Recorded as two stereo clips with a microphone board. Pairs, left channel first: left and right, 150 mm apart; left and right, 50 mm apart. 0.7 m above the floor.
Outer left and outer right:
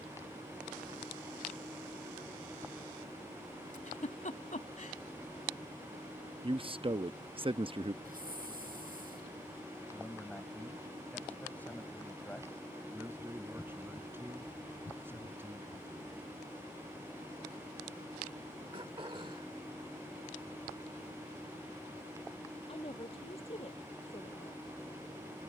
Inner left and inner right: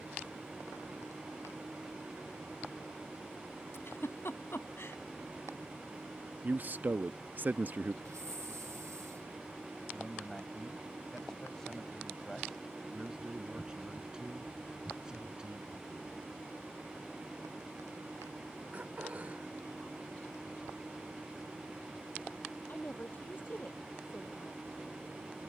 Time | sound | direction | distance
3.7 | a giggle | 60° left (ahead or behind) | ?
6.4 | a man speaking | 40° right (ahead or behind) | ?
8.1 | a hiss | 80° right | ?
9.9 | a man speaking | 10° left (ahead or behind) | ?
12.9 | a man speaking | 15° right (ahead or behind) | ?
18.7 | throat clearing | 35° right (ahead or behind) | ?
22.7 | a woman speaking | 40° left (ahead or behind) | ?